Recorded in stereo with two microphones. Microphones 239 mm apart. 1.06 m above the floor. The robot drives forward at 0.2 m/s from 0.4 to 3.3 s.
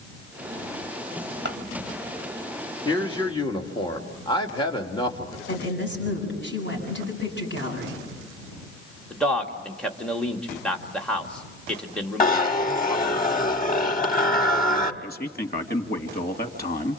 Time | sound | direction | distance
1.4 | scissors | 50° right (ahead or behind) | 1.4 m
2.9 | a man speaking | 20° left (ahead or behind) | 2 m
5.5 | a woman speaking | 50° left (ahead or behind) | 7 m
9.1 | a man speaking | 5° left (ahead or behind) | 2 m
12.2 | a zipper | 35° left (ahead or behind) | 1.2 m
15.0 | a man speaking | 40° left (ahead or behind) | 2 m